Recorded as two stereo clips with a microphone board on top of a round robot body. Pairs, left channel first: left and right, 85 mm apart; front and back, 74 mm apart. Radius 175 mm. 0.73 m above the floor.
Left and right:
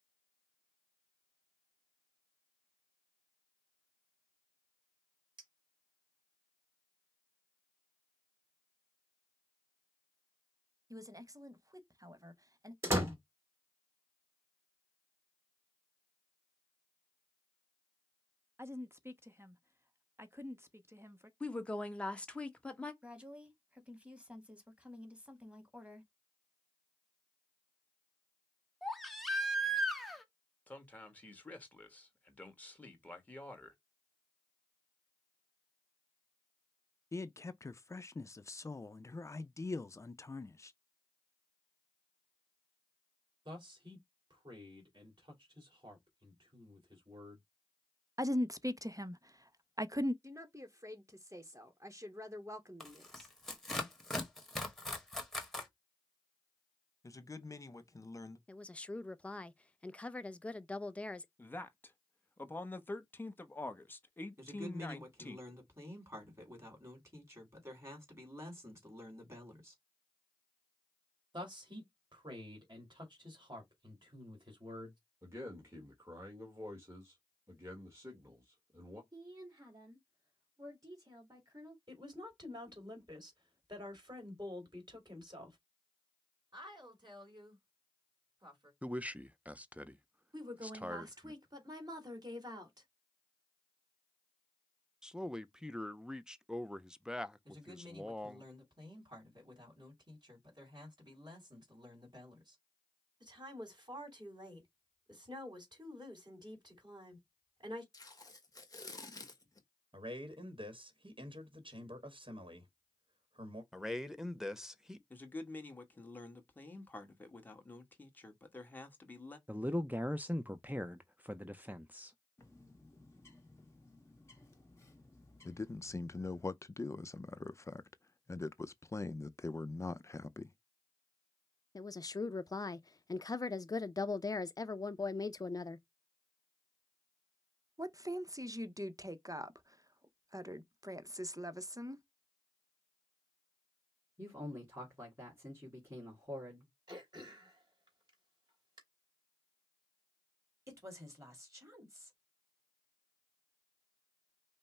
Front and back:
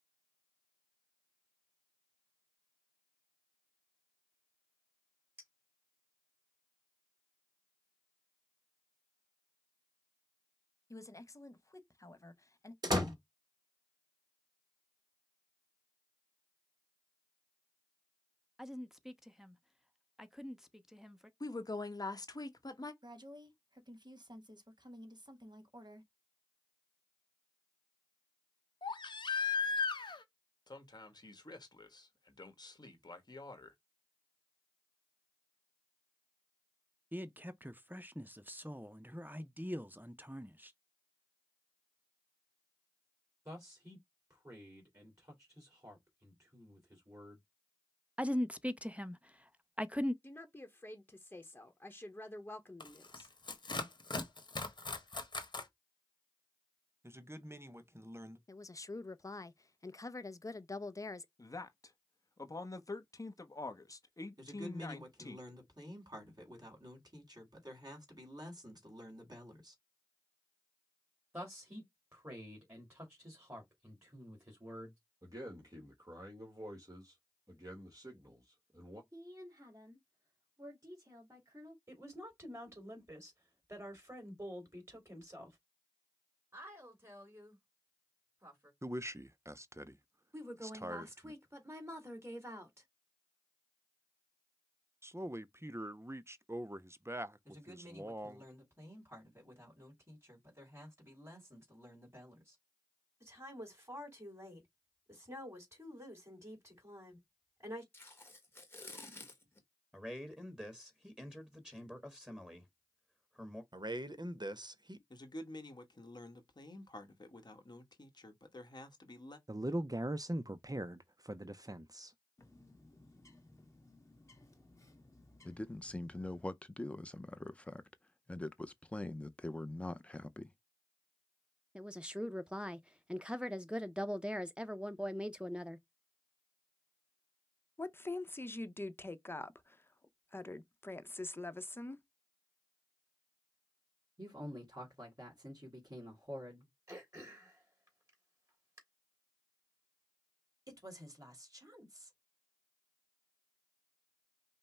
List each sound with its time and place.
5.4 s a clink: 125° right, 3 m
10.9 s a woman speaking: 45° right, 1.0 m
12.8 s a door slam: 150° right, 3 m
18.6 s a woman speaking: 100° right, 1.0 m
21.4 s a woman speaking: 15° left, 1.1 m
23.0 s a woman speaking: 165° right, 1.3 m
28.8 s a baby crying: straight ahead, 0.8 m
30.7 s a man speaking: 20° left, 1.5 m
37.1 s a man speaking: 125° left, 0.6 m
43.5 s a man speaking: 130° right, 2 m
48.2 s a woman speaking: 115° right, 0.7 m
50.2 s a woman speaking: 55° right, 1.1 m
52.8 s tearing paper: 5° left, 1.3 m
57.0 s a man speaking: 135° left, 0.9 m
58.5 s a woman speaking: 20° left, 0.6 m
61.4 s a man speaking: 30° left, 0.9 m
64.4 s a man speaking: 150° right, 2.5 m
71.3 s a man speaking: 125° right, 2 m
75.2 s a man speaking: 145° right, 1.5 m
79.1 s a woman speaking: 135° right, 2 m
81.9 s a woman speaking: 130° right, 3 m
86.5 s a woman speaking: 125° right, 3 m
88.8 s a man speaking: 155° right, 0.6 m
90.3 s a woman speaking: 125° right, 2 m
95.0 s a man speaking: 165° right, 0.5 m
97.5 s a man speaking: 125° right, 2.5 m
103.2 s a woman speaking: 125° right, 3 m
107.9 s tape being pulled: 55° left, 1.5 m
109.9 s a man speaking: 100° right, 1.3 m
113.7 s a man speaking: 175° right, 0.9 m
115.1 s a man speaking: 20° left, 1.3 m
119.5 s a man speaking: 160° right, 0.5 m
122.4 s a bird: 40° left, 1.6 m
125.5 s a man speaking: 65° left, 0.7 m
131.8 s a woman speaking: 110° left, 0.6 m
137.8 s a woman speaking: 55° right, 0.8 m
144.2 s a man speaking: 150° right, 2.5 m
146.9 s throat clearing: 130° right, 3 m
150.7 s a woman speaking: 140° right, 2.5 m